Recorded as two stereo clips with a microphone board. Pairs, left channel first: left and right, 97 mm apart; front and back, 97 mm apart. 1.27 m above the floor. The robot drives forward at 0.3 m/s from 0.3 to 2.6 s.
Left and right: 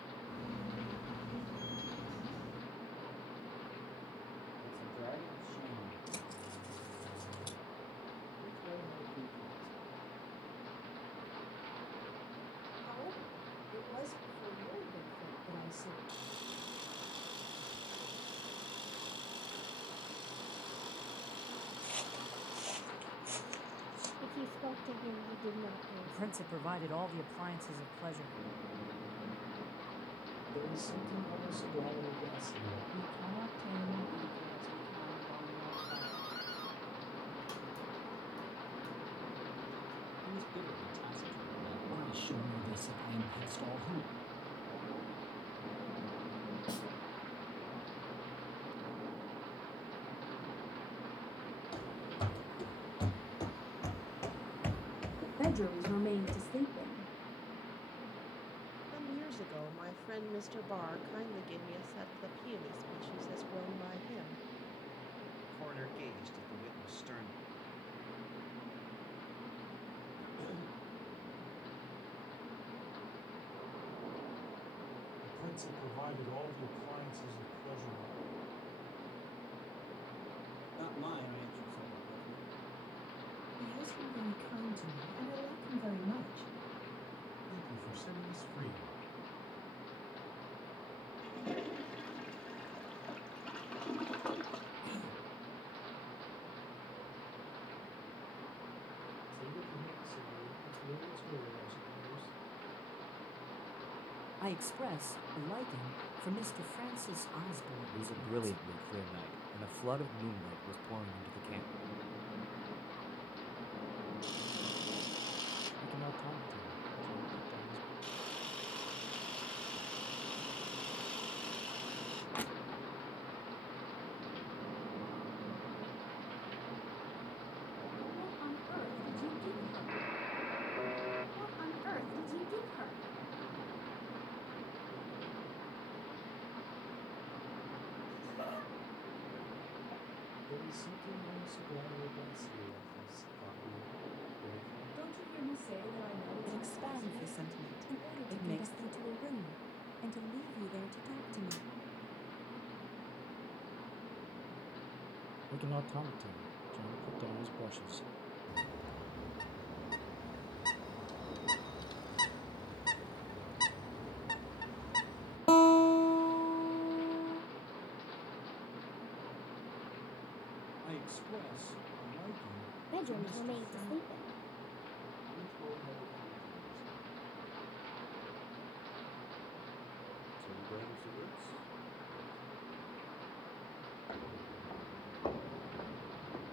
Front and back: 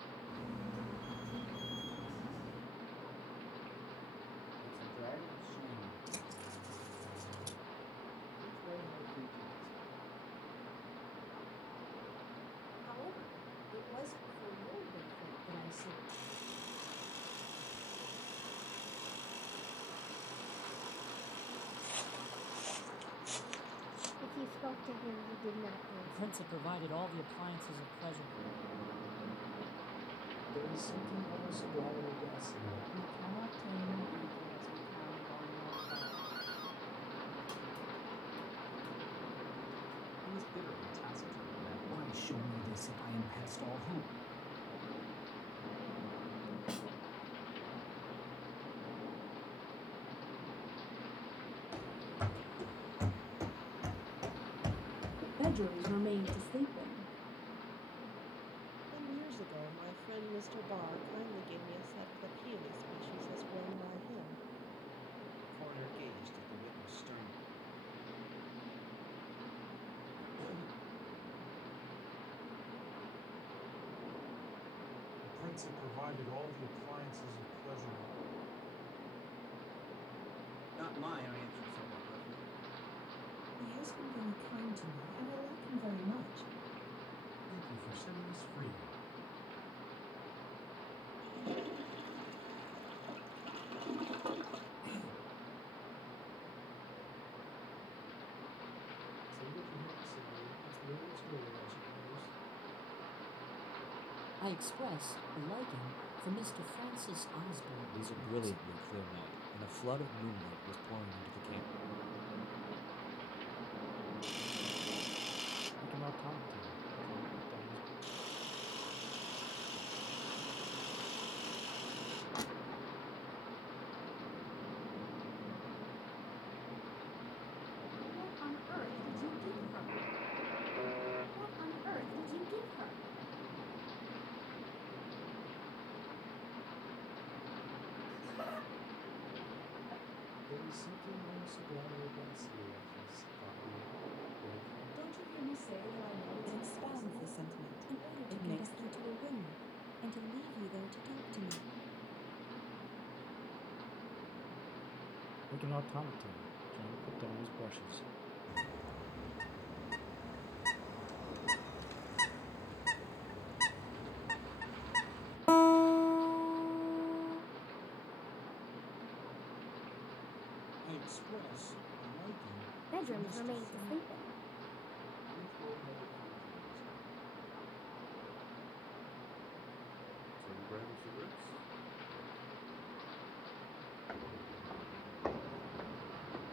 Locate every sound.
4.6 s a man speaking: 35° left, 5.5 m
6.1 s a bird: 130° left, 4.5 m
8.4 s a man speaking: 160° left, 4 m
12.8 s a woman speaking: 45° left, 3 m
16.1 s a camera shutter: 60° right, 1.8 m
21.8 s footsteps: 45° left, 1.3 m; by 24.1 s 105° right, 1.6 m
24.2 s a woman speaking: 100° right, 0.5 m
26.1 s a man speaking: 25° right, 0.5 m
30.5 s a man speaking: 45° left, 2.5 m
32.9 s a woman speaking: 40° right, 2 m
35.7 s a doorbell: 140° left, 2.5 m
40.2 s a man speaking: 60° right, 1.6 m
41.9 s a man speaking: 60° right, 1.7 m
46.7 s a snare drum: 100° left, 1.4 m
51.7 s running footsteps: 115° left, 3.5 m; by 56.4 s 140° right, 1.7 m
55.4 s a woman speaking: 150° left, 2 m
58.9 s a woman speaking: 175° right, 0.9 m
65.4 s a man speaking: 175° right, 1.4 m
70.2 s a cough: 135° left, 5 m
75.2 s a man speaking: 125° left, 4 m
80.8 s a man speaking: 95° left, 2.5 m
83.6 s a woman speaking: 165° right, 4 m
87.5 s a man speaking: 40° left, 3.5 m
91.2 s a toilet flushing: 170° left, 1.3 m
94.8 s throat clearing: 45° left, 2.5 m
99.3 s a man speaking: 10° left, 3 m
104.4 s a man speaking: 155° right, 1.0 m
107.9 s a man speaking: 20° right, 0.5 m
114.2 s a camera shutter: 95° left, 1.3 m
115.8 s a man speaking: 105° left, 0.5 m
118.0 s a camera shutter: 10° left, 2.5 m
122.3 s crushing: 25° left, 0.7 m
128.1 s a woman speaking: 60° left, 1.6 m
129.9 s a buzzer: 175° right, 2.0 m
131.3 s a woman speaking: 155° left, 2 m
138.1 s laughter: 85° left, 2 m
140.5 s a man speaking: 140° left, 5 m
144.9 s a woman speaking: 15° left, 4.5 m
146.5 s a woman speaking: 5° right, 1.3 m
147.9 s a woman speaking: 155° left, 1.0 m
151.5 s a snare drum: 45° right, 1.0 m
155.5 s a man speaking: 105° right, 0.6 m
158.5 s a bird: 60° left, 0.6 m
165.5 s a guitar: 70° left, 0.7 m
170.8 s a man speaking: 15° left, 1.6 m
172.9 s a woman speaking: 75° left, 0.6 m
175.3 s a man speaking: 170° right, 4 m
180.4 s a man speaking: 105° left, 1.3 m
184.1 s footsteps: 80° left, 2.5 m; by 186.5 s 110° left, 1.5 m